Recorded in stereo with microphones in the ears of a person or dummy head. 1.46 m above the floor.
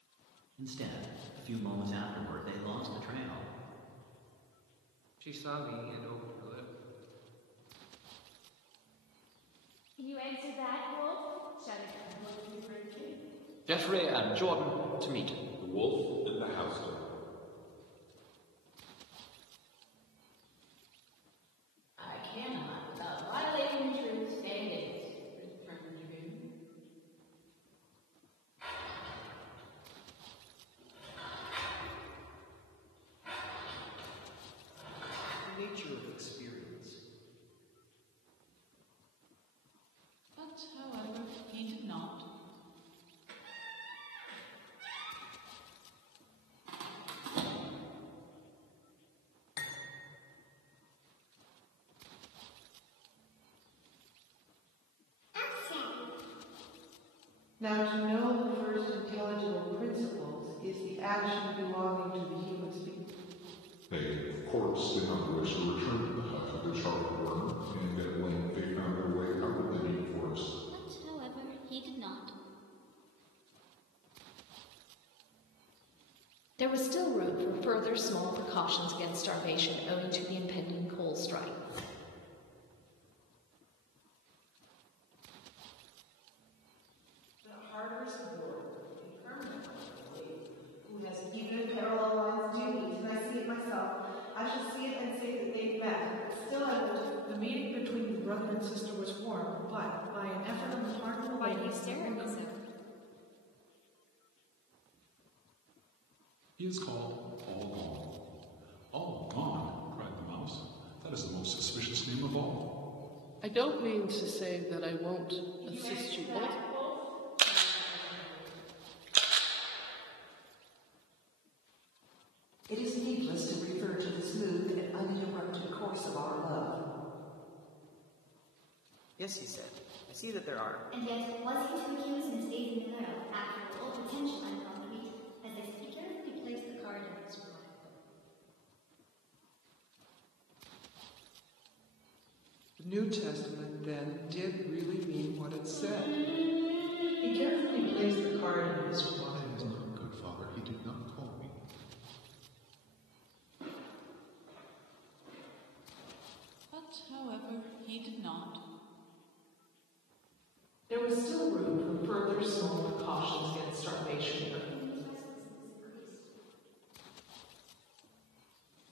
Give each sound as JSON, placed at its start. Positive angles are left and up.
{"t": 0.6, "sound": "a man speaking", "side_deg": -70, "distance_m": 0.7}
{"t": 5.2, "sound": "a man speaking", "side_deg": -80, "distance_m": 0.8}
{"t": 10.0, "sound": "a woman speaking", "side_deg": 45, "distance_m": 0.6}
{"t": 12.0, "sound": "a man speaking", "side_deg": 60, "distance_m": 2.5}
{"t": 13.7, "sound": "a man speaking", "side_deg": -5, "distance_m": 0.5}
{"t": 15.6, "sound": "a man speaking", "side_deg": 35, "distance_m": 1.0}
{"t": 22.0, "sound": "a woman speaking", "side_deg": 15, "distance_m": 2.0}
{"t": 28.6, "sound": "a drawer", "side_deg": 5, "distance_m": 2.0}
{"t": 35.5, "sound": "a man speaking", "side_deg": 55, "distance_m": 0.8}
{"t": 40.4, "sound": "a woman speaking", "side_deg": -65, "distance_m": 1.0}
{"t": 43.3, "sound": "a squeak", "side_deg": -60, "distance_m": 0.6}
{"t": 49.6, "sound": "cutlery clinking", "side_deg": 55, "distance_m": 1.0}
{"t": 55.4, "sound": "a child speaking", "side_deg": 50, "distance_m": 1.1}
{"t": 57.6, "sound": "a woman speaking", "side_deg": -5, "distance_m": 0.9}
{"t": 63.9, "sound": "a man speaking", "side_deg": 35, "distance_m": 0.7}
{"t": 70.7, "sound": "a woman speaking", "side_deg": -30, "distance_m": 0.7}
{"t": 76.6, "sound": "a woman speaking", "side_deg": 50, "distance_m": 0.7}
{"t": 81.6, "sound": "tearing paper", "side_deg": 25, "distance_m": 0.5}
{"t": 87.4, "sound": "a woman speaking", "side_deg": 65, "distance_m": 2.5}
{"t": 91.3, "sound": "a woman speaking", "side_deg": 25, "distance_m": 2.5}
{"t": 97.3, "sound": "a woman speaking", "side_deg": -5, "distance_m": 1.5}
{"t": 101.4, "sound": "a woman speaking", "side_deg": 40, "distance_m": 0.5}
{"t": 106.6, "sound": "a man speaking", "side_deg": -75, "distance_m": 0.8}
{"t": 113.4, "sound": "a woman speaking", "side_deg": 0, "distance_m": 0.6}
{"t": 115.6, "sound": "a woman speaking", "side_deg": -35, "distance_m": 1.5}
{"t": 117.4, "sound": "a camera shutter", "side_deg": -50, "distance_m": 0.6}
{"t": 122.7, "sound": "a woman speaking", "side_deg": 20, "distance_m": 1.5}
{"t": 129.2, "sound": "a man speaking", "side_deg": 15, "distance_m": 0.5}
{"t": 130.9, "sound": "a woman speaking", "side_deg": -35, "distance_m": 1.7}
{"t": 135.8, "sound": "a woman speaking", "side_deg": 25, "distance_m": 1.6}
{"t": 142.8, "sound": "a woman speaking", "side_deg": 0, "distance_m": 0.7}
{"t": 145.7, "sound": "singing", "side_deg": 20, "distance_m": 2.0}
{"t": 147.2, "sound": "a woman speaking", "side_deg": 35, "distance_m": 2.0}
{"t": 149.3, "sound": "a man speaking", "side_deg": -25, "distance_m": 0.8}
{"t": 153.6, "sound": "footsteps", "side_deg": -45, "distance_m": 2.5}
{"t": 156.7, "sound": "a woman speaking", "side_deg": -45, "distance_m": 0.6}
{"t": 160.9, "sound": "a woman speaking", "side_deg": 5, "distance_m": 1.9}
{"t": 164.7, "sound": "a woman speaking", "side_deg": 85, "distance_m": 2.5}